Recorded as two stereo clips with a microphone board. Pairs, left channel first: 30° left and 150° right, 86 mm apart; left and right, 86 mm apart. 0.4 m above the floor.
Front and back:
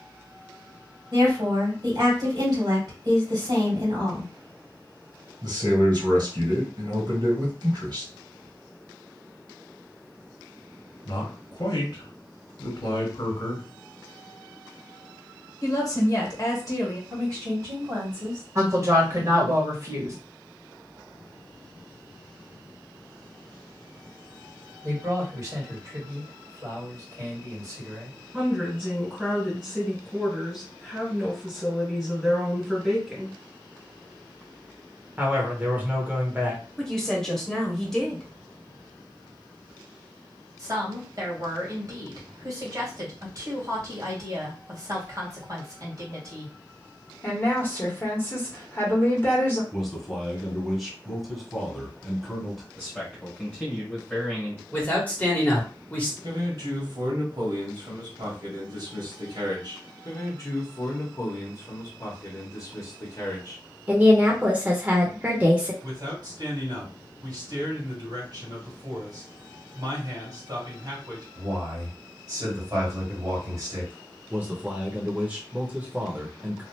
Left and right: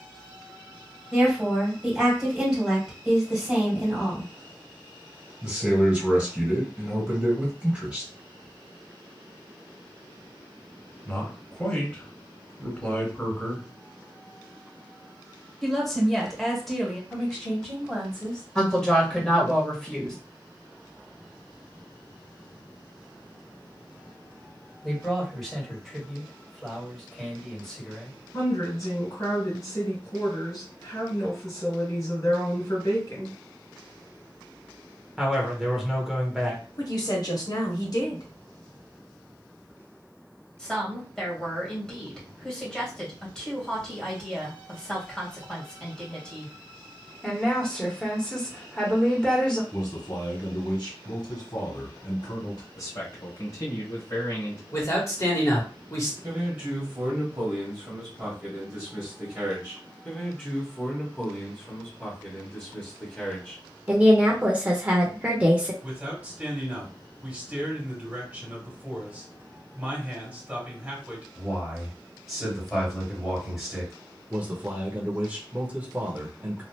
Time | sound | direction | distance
1.1 | a woman speaking | 170° right | 2 m
5.4 | a man speaking | 165° right | 2 m
11.1 | a man speaking | 20° left | 1.4 m
15.6 | a woman speaking | 5° left | 1.2 m
17.1 | a woman speaking | 175° left | 2.0 m
18.6 | a woman speaking | 170° left | 1.5 m
24.8 | a man speaking | 175° left | 1.9 m
28.3 | a woman speaking | 130° left | 2.5 m
35.2 | a man speaking | 170° right | 1.0 m
36.8 | a woman speaking | 115° left | 1.3 m
40.6 | a woman speaking | 170° left | 1.8 m
47.2 | a woman speaking | 25° left | 1.4 m
49.7 | a man speaking | 125° left | 2.0 m
52.8 | a man speaking | 110° left | 1.6 m
54.7 | a man speaking | 90° left | 1.4 m
56.2 | a man speaking | 165° right | 1.4 m
60.0 | a man speaking | 30° left | 1.0 m
63.9 | a woman speaking | 130° right | 0.8 m
65.8 | a man speaking | 160° right | 2 m
71.4 | a man speaking | 175° right | 2 m
74.3 | a man speaking | 125° right | 0.8 m